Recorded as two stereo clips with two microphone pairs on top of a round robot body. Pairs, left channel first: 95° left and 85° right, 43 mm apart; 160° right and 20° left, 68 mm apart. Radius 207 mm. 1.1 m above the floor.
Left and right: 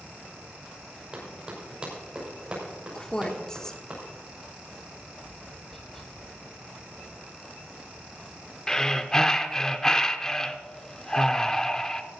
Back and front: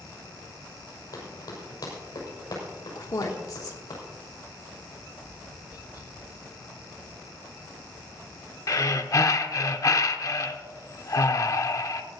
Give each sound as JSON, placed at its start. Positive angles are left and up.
{"t": 1.1, "sound": "running footsteps", "azimuth_deg": -145, "distance_m": 6.0}
{"t": 3.0, "sound": "a woman speaking", "azimuth_deg": 175, "distance_m": 1.7}
{"t": 5.0, "sound": "tapping", "azimuth_deg": 180, "distance_m": 2.5}
{"t": 8.7, "sound": "breathing", "azimuth_deg": 175, "distance_m": 1.0}